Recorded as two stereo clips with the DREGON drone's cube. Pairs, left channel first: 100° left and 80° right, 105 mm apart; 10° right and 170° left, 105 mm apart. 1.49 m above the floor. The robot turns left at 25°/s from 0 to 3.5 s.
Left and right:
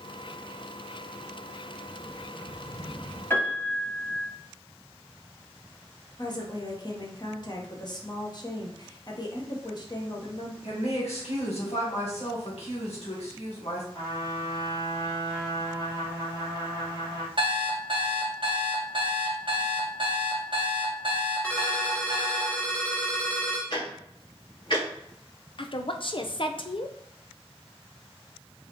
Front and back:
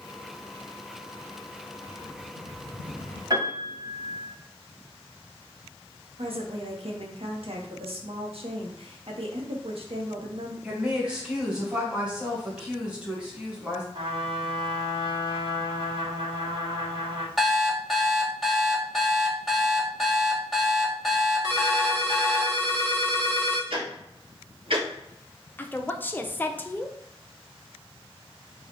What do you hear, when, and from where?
1.8 s a rattle: 145° right, 2.0 m; by 3.2 s straight behind, 2.0 m
3.3 s a piano: 155° left, 1.7 m; by 4.3 s 150° left, 1.7 m
6.2 s a woman speaking: 145° left, 1.0 m
10.6 s a woman speaking: 90° left, 1.9 m
13.9 s a trumpet: 145° left, 2.5 m
17.4 s an alarm clock: 100° right, 1.0 m
21.4 s a ringtone: 25° left, 1.4 m
23.7 s ticking: 140° left, 2 m
25.6 s a woman speaking: 60° left, 0.6 m